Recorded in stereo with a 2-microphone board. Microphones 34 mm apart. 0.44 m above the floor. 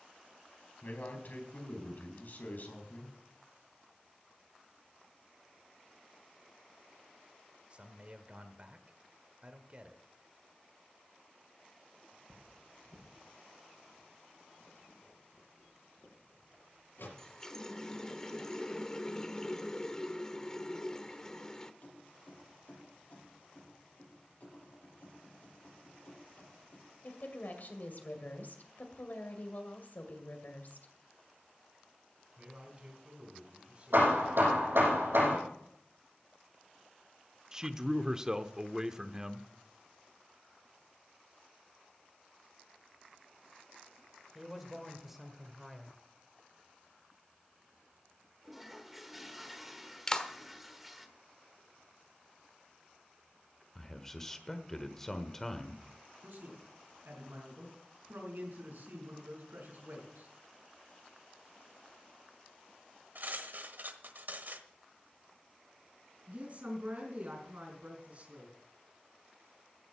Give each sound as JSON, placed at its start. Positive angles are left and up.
{"t": 0.8, "sound": "a man speaking", "side_deg": 55, "distance_m": 3.5}
{"t": 7.7, "sound": "a man speaking", "side_deg": -35, "distance_m": 1.1}
{"t": 12.3, "sound": "cutlery clinking", "side_deg": 85, "distance_m": 5.0}
{"t": 17.2, "sound": "a running tap", "side_deg": 15, "distance_m": 0.9}
{"t": 21.8, "sound": "keys jangling", "side_deg": 55, "distance_m": 6.0}
{"t": 27.0, "sound": "a woman speaking", "side_deg": 60, "distance_m": 2.0}
{"t": 32.4, "sound": "a man speaking", "side_deg": -35, "distance_m": 4.0}
{"t": 33.9, "sound": "hammering", "side_deg": -85, "distance_m": 5.0}
{"t": 37.5, "sound": "a man speaking", "side_deg": -20, "distance_m": 0.7}
{"t": 44.4, "sound": "a man speaking", "side_deg": -5, "distance_m": 1.7}
{"t": 48.4, "sound": "a toilet flushing", "side_deg": -5, "distance_m": 1.3}
{"t": 50.1, "sound": "a clap", "side_deg": 20, "distance_m": 1.1}
{"t": 53.8, "sound": "a man speaking", "side_deg": 10, "distance_m": 1.2}
{"t": 56.2, "sound": "a man speaking", "side_deg": -75, "distance_m": 5.0}
{"t": 63.1, "sound": "cutlery clinking", "side_deg": -60, "distance_m": 1.1}
{"t": 66.3, "sound": "a woman speaking", "side_deg": -40, "distance_m": 4.5}